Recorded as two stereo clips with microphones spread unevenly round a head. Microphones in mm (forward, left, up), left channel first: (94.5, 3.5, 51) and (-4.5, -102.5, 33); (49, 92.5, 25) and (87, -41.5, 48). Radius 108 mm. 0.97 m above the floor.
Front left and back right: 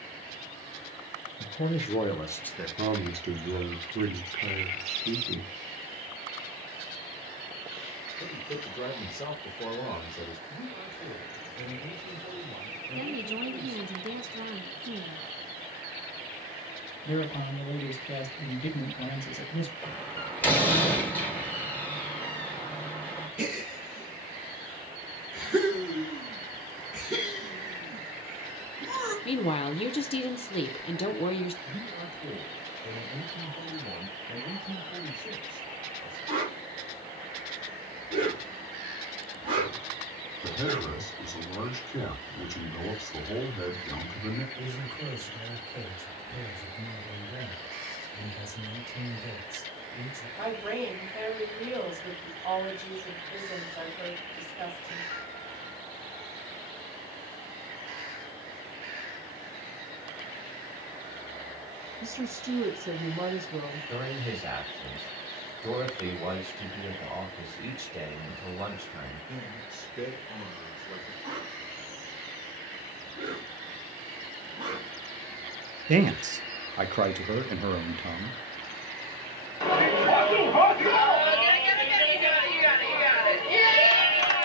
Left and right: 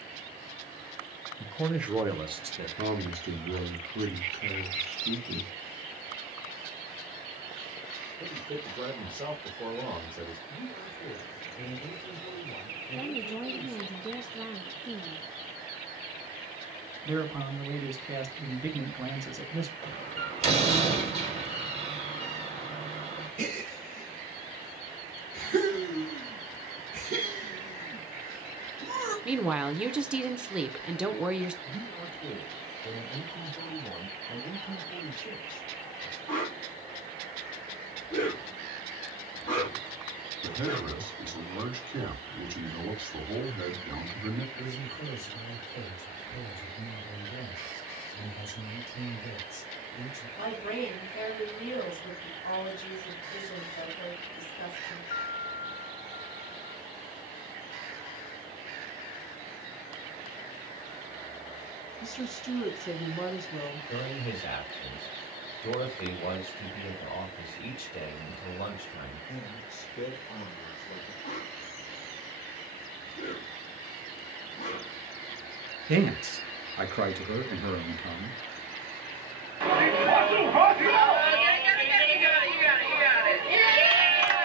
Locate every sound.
1.4 s a man speaking: 40° left, 1.0 m; by 2.7 s 45° right, 1.0 m
2.8 s a man speaking: 120° right, 1.0 m
8.2 s a man speaking: 15° right, 1.4 m
10.5 s a man speaking: 175° left, 2 m
12.9 s a woman speaking: 160° right, 0.7 m
17.1 s a man speaking: 5° right, 1.7 m
19.8 s a door slam: 30° right, 3 m
23.4 s a gasp: 45° right, 2.5 m
29.2 s a woman speaking: 20° left, 0.8 m
31.6 s a man speaking: 170° left, 2 m
36.3 s a whoosh: straight behind, 1.7 m
40.4 s a man speaking: 20° right, 3 m
44.5 s a man speaking: 155° left, 1.8 m
50.4 s a woman speaking: 145° left, 1.9 m
55.1 s a piano: 175° left, 2 m
62.0 s a woman speaking: straight behind, 0.9 m
63.9 s a man speaking: 155° left, 1.8 m
69.3 s a man speaking: 145° left, 1.3 m
71.2 s a whoosh: 160° left, 0.5 m
75.9 s a man speaking: 100° right, 0.6 m
79.6 s a shout: 20° right, 3 m